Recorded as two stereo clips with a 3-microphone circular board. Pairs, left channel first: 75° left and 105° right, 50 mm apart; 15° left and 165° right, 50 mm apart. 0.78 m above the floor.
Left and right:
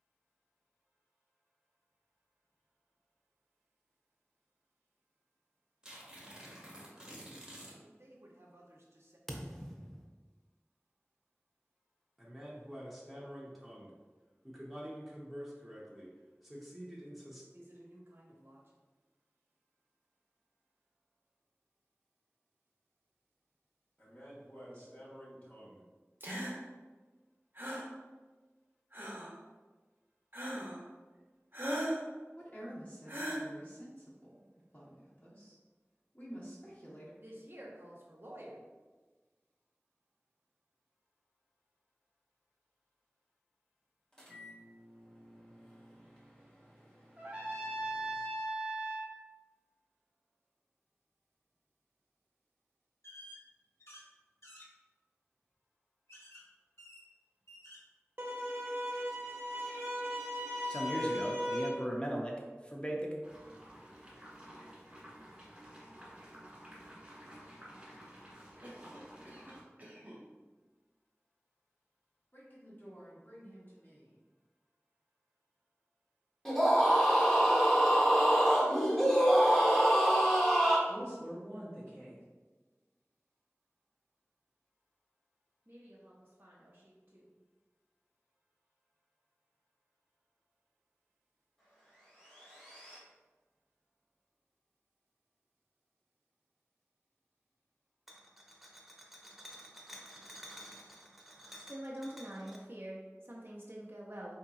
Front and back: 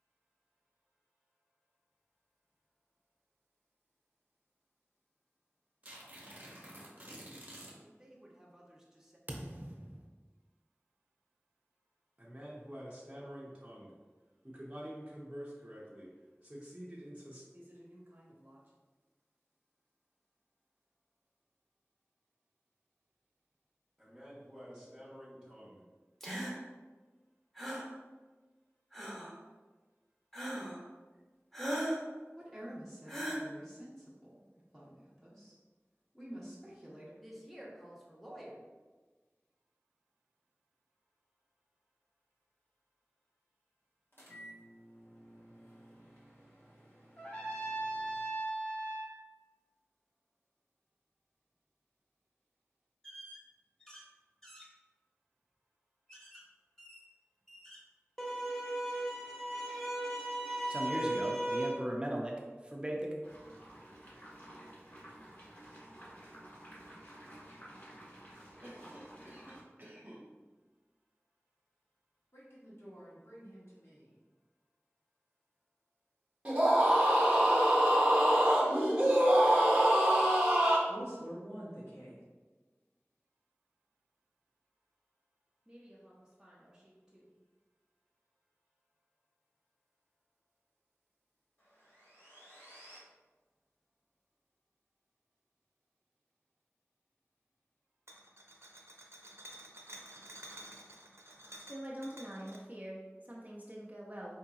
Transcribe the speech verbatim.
They would have others to say. A man who had a stammering tongue, who could not even converse correctly, succeeded in sus- Is it a new kind of lot? A man who had a stammering tongue. What Aramis said is very sensible, replied Athos. We must speculate. This here calls for lawyers. Some years ago, the Emperor Menelik forbade the... Break in the door and bring him to me. Whistler won the case. Maybe a lump spinal sheep too. Still, I don't deny and fear some things didn't go well.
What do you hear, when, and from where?
5.8 s tearing paper: 160° right, 1.1 m
7.8 s a man speaking: 85° right, 0.8 m
9.3 s a thud: 160° left, 0.7 m
12.2 s a man speaking: 160° left, 0.8 m
17.5 s a man speaking: 130° right, 1.2 m
24.0 s a man speaking: 100° left, 1.4 m
26.2 s a gasp: 65° right, 1.0 m
32.4 s a woman speaking: 95° left, 1.0 m
37.2 s a woman speaking: 75° right, 0.9 m
44.1 s a microwave: 10° left, 1.1 m
47.2 s a trumpet: 50° right, 1.4 m
53.0 s a squeak: 95° left, 1.0 m
58.2 s a violin: 70° right, 0.8 m
60.7 s a man speaking: 130° left, 0.6 m
63.2 s boiling: 35° right, 1.6 m
68.6 s a cough: 145° right, 1.2 m
72.3 s a woman speaking: 30° left, 1.5 m
76.5 s a scream: 135° left, 0.9 m
80.9 s a woman speaking: 5° left, 2 m
85.7 s a woman speaking: 90° right, 0.8 m
91.6 s sawing: 10° right, 1.8 m
98.1 s a rattle: 170° left, 0.6 m
101.6 s a woman speaking: 125° right, 0.6 m